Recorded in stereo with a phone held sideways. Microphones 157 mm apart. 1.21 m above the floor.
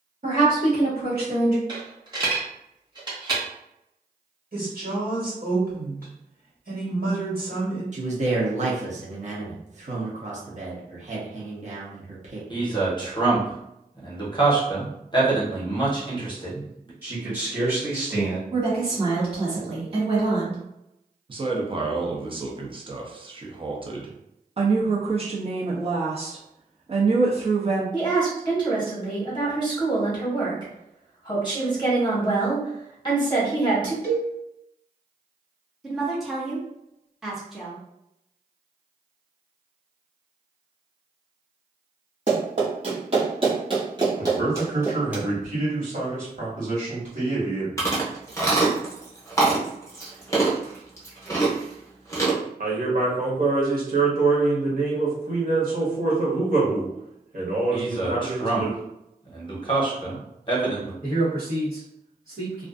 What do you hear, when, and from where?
0.2 s a woman speaking: 55° right (ahead or behind), 1.3 m; by 1.6 s 70° right (ahead or behind), 1.3 m
1.7 s a dropped coin: 30° right (ahead or behind), 1.1 m
4.5 s a woman speaking: 70° right (ahead or behind), 1.5 m
7.9 s a man speaking: 50° right (ahead or behind), 0.8 m
12.5 s a man speaking: 30° left (ahead or behind), 1.0 m
17.0 s a man speaking: 25° right (ahead or behind), 1.3 m
18.5 s a woman speaking: 40° right (ahead or behind), 1.7 m
21.3 s a man speaking: 35° right (ahead or behind), 0.6 m
24.6 s a woman speaking: 40° right (ahead or behind), 0.6 m
27.9 s a woman speaking: 30° left (ahead or behind), 1.3 m
34.0 s a cowbell: 35° left (ahead or behind), 0.9 m
35.8 s a woman speaking: centre (ahead or behind), 0.7 m
42.3 s running footsteps: 45° right (ahead or behind), 1.8 m; by 45.2 s 10° right (ahead or behind), 1.3 m
44.2 s a man speaking: 60° right (ahead or behind), 1.3 m
47.8 s chewing: 20° left (ahead or behind), 0.7 m
52.6 s a man speaking: 65° right (ahead or behind), 1.1 m
57.7 s a man speaking: 30° left (ahead or behind), 1.0 m
61.0 s a man speaking: 75° right (ahead or behind), 1.1 m